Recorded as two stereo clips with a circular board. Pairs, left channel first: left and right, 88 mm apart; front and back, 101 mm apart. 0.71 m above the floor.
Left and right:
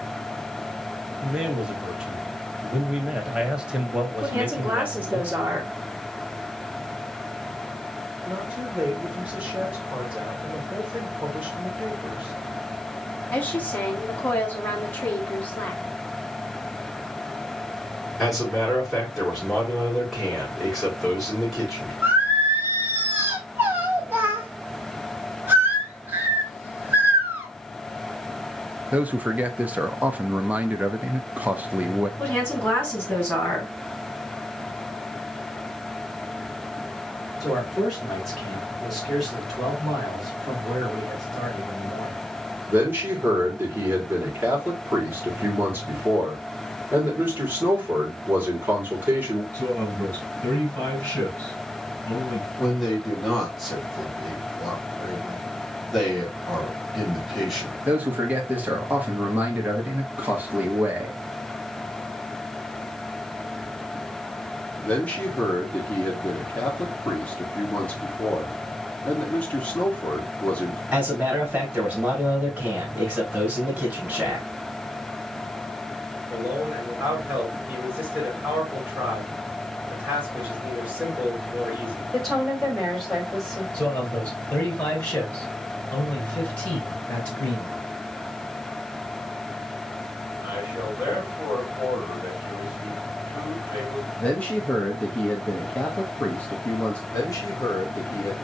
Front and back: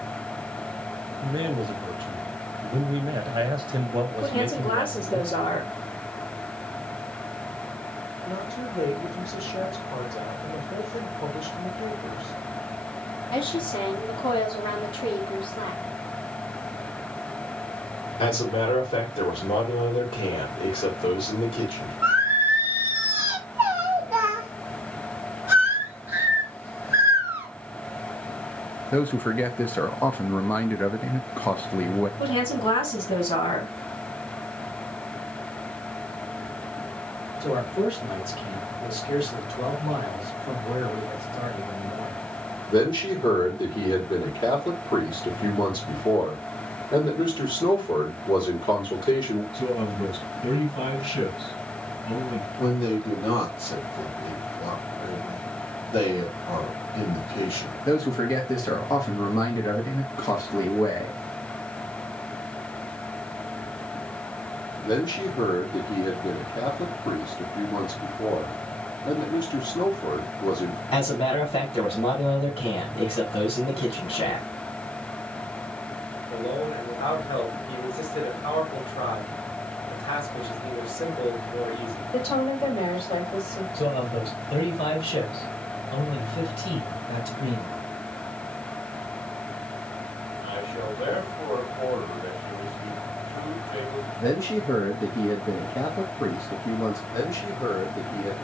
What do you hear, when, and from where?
1.2 s a man speaking: 165° right, 0.9 m
4.2 s a woman speaking: 20° right, 1.9 m
8.2 s a woman speaking: 15° right, 3.5 m
13.3 s a woman speaking: 25° left, 1.4 m
18.2 s a man speaking: straight ahead, 3.5 m
22.0 s singing: 130° right, 1.0 m
28.9 s a man speaking: 45° right, 0.5 m
32.2 s a woman speaking: 15° left, 3.5 m
37.4 s a man speaking: straight ahead, 3 m
42.7 s a man speaking: 25° right, 2 m
49.5 s a man speaking: 15° left, 3.5 m
52.6 s a man speaking: straight ahead, 2 m
57.9 s a man speaking: 30° right, 1.4 m
64.8 s a man speaking: 20° left, 1.4 m
70.9 s a man speaking: 20° right, 3 m
76.3 s a man speaking: 20° right, 2.5 m
82.1 s a woman speaking: 5° left, 3 m
83.7 s a man speaking: 15° left, 2.5 m
90.4 s a man speaking: 10° right, 3.5 m
94.2 s a man speaking: 25° left, 0.9 m
97.1 s a man speaking: 50° left, 1.4 m